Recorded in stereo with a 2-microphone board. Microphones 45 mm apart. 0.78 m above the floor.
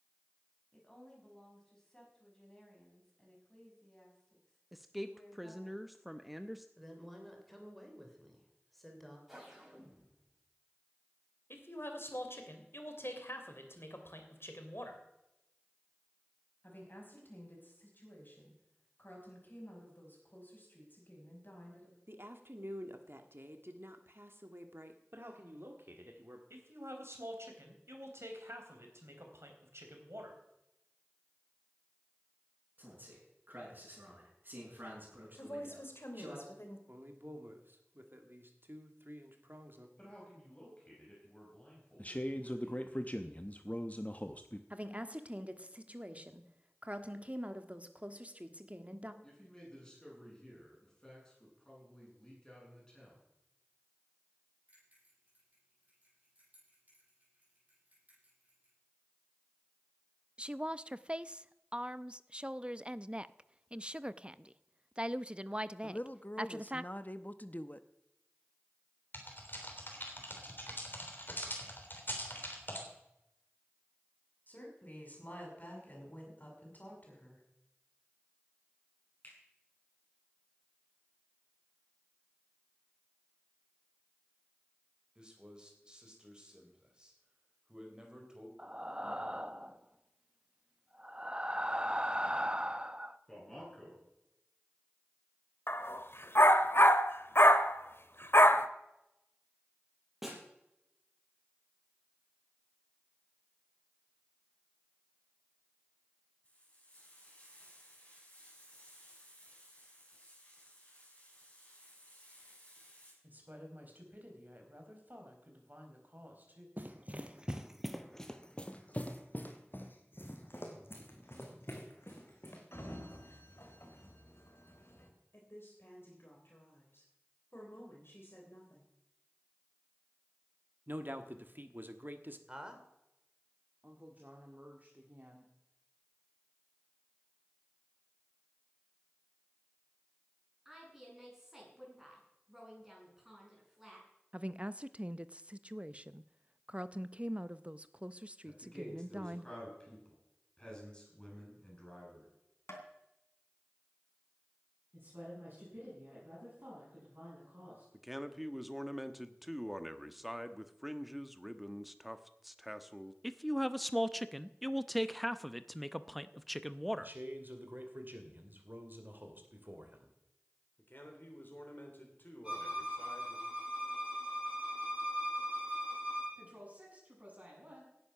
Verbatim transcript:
It only belongs to septuagenarians and ecclesiastics. Escaped prisoners from Anderson? Then why not come away with me? Said Dot. If you have a small chicken, it will take half of it to make a pint of chicken water. Having ascertained its situation, Carlton came out of those closer streets again and dined at... The afternoon of that day did not pass away bright. But how can you locate it if you were... If you have a small chicken, it will take half of it to make a pint of chicken water. Excellency, cried the Cicerone, seeing Franz approach the, the window. Her voice was tremulous within... Only bullwhips, with at least two three-inch prongs on... But how can you locate it if you were blindfolded? The shades of the great Virginians rose in a host. Be Having ascertained its situation, Carlton came out of those closer streets again and dined. If he made the discovery here, the facts would probably leak out in the town. She washed her face, arms, shoulders, and neck in sugar candy, diluted in white of egg. The little girl after was the fact not able to do it. Certainly, he smiled back and went up and talked to her. This was Sister Simples, who had never told... Bamako. In spite of my stupidity, I rather thought I could divine the cause, too. At this, Pansy dropped her eyes. For a moment, she said nothing. No doubt the defeat was a great dis- Huh? Uncle John emerged again. I'd be a nice sight, wouldn't I? Rowing down the pond in a flat. Having ascertained its situation, Carlton came out of those closer streets again gates, and dined. There was a crowd of people, peasants, women, and driver. In spite of my stupidity, I rather thought I could divine the cause. The canopy was ornamented too on every side with fringes, ribbons, tufts, tassels. If you have a small chicken, it will take half of it to make a pint of chicken water. The shades of the great Virginians rose in a host before him. The canopy was ornamented too on every side with... Control six to Procyon one.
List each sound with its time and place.
0.7 s a woman speaking: 10° left (ahead or behind), 6 m
4.7 s a woman speaking: 5° right (ahead or behind), 0.7 m
6.8 s a woman speaking: centre (ahead or behind), 3 m
9.3 s a whoosh: 5° right (ahead or behind), 6.5 m
11.5 s a man speaking: 65° left (ahead or behind), 2.5 m
16.6 s a woman speaking: 45° left (ahead or behind), 5.5 m
22.1 s a woman speaking: 60° right (ahead or behind), 1.3 m
25.1 s a man speaking: 60° right (ahead or behind), 1.7 m
26.5 s a man speaking: 80° right, 3.5 m
32.8 s a man speaking: 45° right (ahead or behind), 7.5 m
35.4 s a woman speaking: 60° left (ahead or behind), 3 m
36.9 s a man speaking: 50° right (ahead or behind), 2.5 m
40.0 s a man speaking: 20° left (ahead or behind), 5 m
42.0 s a man speaking: 35° left (ahead or behind), 0.8 m
44.7 s a woman speaking: 30° right (ahead or behind), 1.5 m
49.2 s a man speaking: 15° left (ahead or behind), 8.5 m
54.7 s a bell: 35° right (ahead or behind), 9.5 m
60.4 s a woman speaking: 20° right (ahead or behind), 0.5 m
65.8 s a woman speaking: 40° left (ahead or behind), 0.7 m
69.1 s typing on a keyboard: 45° left (ahead or behind), 3.5 m
74.5 s a woman speaking: 35° left (ahead or behind), 6 m
79.2 s a finger snap: 35° left (ahead or behind), 6 m
85.2 s a man speaking: 20° right (ahead or behind), 4.5 m
88.6 s breathing: 20° right (ahead or behind), 0.7 m
93.3 s a man speaking: 5° left (ahead or behind), 9 m
95.7 s a dog barking: 60° left (ahead or behind), 0.9 m
100.2 s a snare drum: 5° right (ahead or behind), 5.5 m
106.4 s frying: 30° left (ahead or behind), 6 m
113.2 s a woman speaking: 40° right (ahead or behind), 4 m
116.8 s running footsteps: 45° right (ahead or behind), 1.5 m; by 122.6 s 65° left (ahead or behind), 4.5 m
122.7 s a sliding door: 70° left (ahead or behind), 3 m
125.3 s a woman speaking: 60° left (ahead or behind), 3.5 m
130.9 s a man speaking: 50° right (ahead or behind), 1.3 m
132.5 s a man speaking: 20° right (ahead or behind), 2.5 m
133.8 s a woman speaking: 35° right (ahead or behind), 2.0 m
140.7 s a woman speaking: 10° right (ahead or behind), 7 m
144.3 s a woman speaking: 30° right (ahead or behind), 0.5 m
148.4 s a man speaking: 20° left (ahead or behind), 9 m
152.7 s tapping: 80° left, 3 m
154.9 s a woman speaking: 50° right (ahead or behind), 6.5 m
157.9 s a man speaking: 5° right (ahead or behind), 1.1 m
163.2 s a man speaking: 5° left (ahead or behind), 0.6 m
167.0 s a man speaking: 45° right (ahead or behind), 2.5 m
170.8 s a man speaking: 50° left (ahead or behind), 3.5 m
172.4 s a violin: 20° right (ahead or behind), 10 m
176.4 s a woman speaking: 35° right (ahead or behind), 6.5 m